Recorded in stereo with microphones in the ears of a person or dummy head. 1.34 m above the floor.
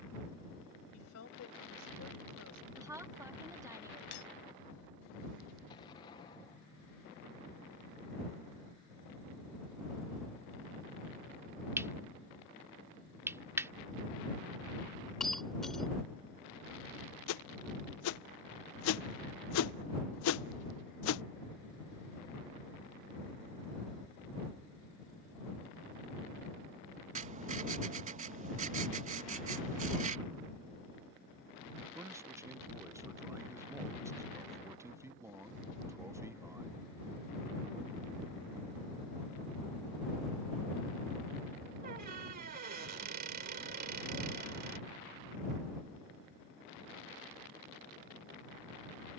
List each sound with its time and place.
0.9 s a woman speaking: 90° left
2.8 s a woman speaking: 10° right (ahead or behind)
4.1 s breaking glass: 70° left (ahead or behind)
5.7 s an explosion: 25° left (ahead or behind)
11.8 s cutlery clinking: 10° right (ahead or behind)
15.2 s breaking glass: 5° left (ahead or behind)
17.3 s a whoosh: 85° left
27.1 s writing: 40° right (ahead or behind)
31.9 s a man speaking: 10° right (ahead or behind)
41.8 s a squeak: 50° right (ahead or behind)